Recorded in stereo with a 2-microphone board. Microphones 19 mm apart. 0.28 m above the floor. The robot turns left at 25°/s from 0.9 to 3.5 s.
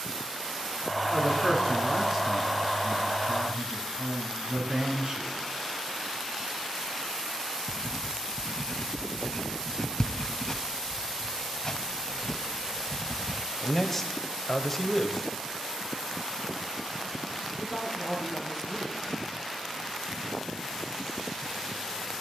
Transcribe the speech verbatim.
Well, the first and last time is called the Banshee. Next, how does he live?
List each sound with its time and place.
1.1 s a man speaking: 10° left (ahead or behind), 4 m; by 5.3 s 45° right (ahead or behind), 4 m
7.7 s writing: 45° left (ahead or behind), 0.8 m
13.6 s a man speaking: 15° left (ahead or behind), 1.3 m
17.6 s a woman speaking: 5° left (ahead or behind), 4.5 m